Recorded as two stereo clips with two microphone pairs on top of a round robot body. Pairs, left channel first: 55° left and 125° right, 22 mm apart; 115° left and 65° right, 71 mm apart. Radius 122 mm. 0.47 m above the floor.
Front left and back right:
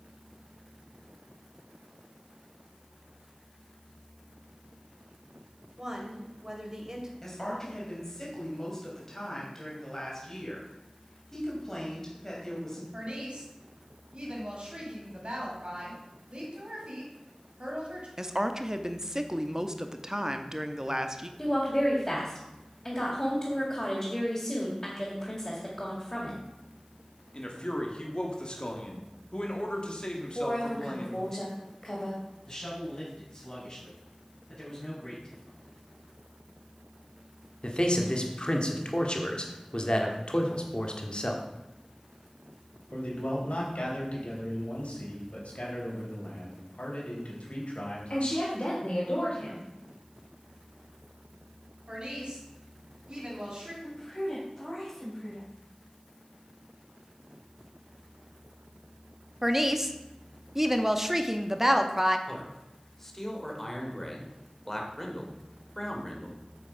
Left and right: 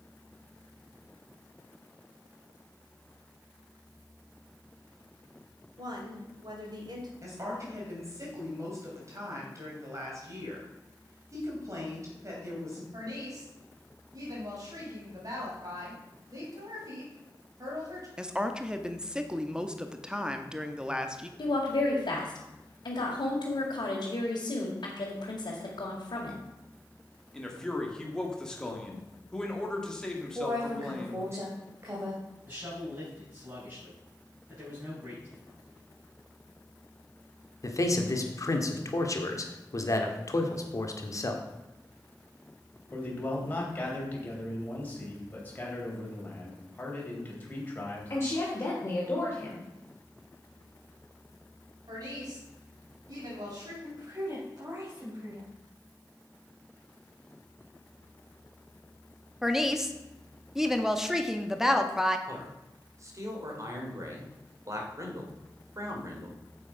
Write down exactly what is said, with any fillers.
One, whether the int- As Archie had been sickly most of the time during the last year, he complained that there was... Her niece, even while shrieking the battle cry, leaped to her feet, hurled her... As Archer had been sickly most of the time during the last year... She walked very fast, and got home to her cottage very soon after the princess had gone from it. In a fury, he woke the scullion, who, in order to save himself from blame... water, cover... The shovel lifted sluggishly, but there was no great difference. The face of this prince of torturers was that of Teufelsborst himself. For they dwelt not gathered together in one city, but scattered over the land, parted into three tribes. And she evidently adored him. Her niece, even while shrieking, imprudent, thrice imprudent. Her niece, even while shrieking the battle cry. Color: steel or iron gray, black brindle, brown brindle,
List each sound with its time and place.
5.8 s a woman speaking: 70° right, 3 m
7.2 s a woman speaking: 20° right, 3 m
12.9 s a woman speaking: 100° right, 4 m
18.2 s a woman speaking: 130° right, 0.9 m
21.4 s a woman speaking: 120° left, 2 m
27.3 s a man speaking: 40° left, 1.5 m
30.4 s a woman speaking: 15° right, 2.5 m
32.5 s a man speaking: 15° right, 4.5 m
37.6 s a man speaking: 90° left, 1.6 m
42.9 s a man speaking: 50° left, 3.5 m
48.1 s a woman speaking: 65° left, 2.5 m
51.9 s a woman speaking: 95° right, 5 m
53.8 s a woman speaking: 25° right, 4.5 m
59.4 s a woman speaking: 140° right, 1.1 m
62.3 s a man speaking: 30° right, 2.5 m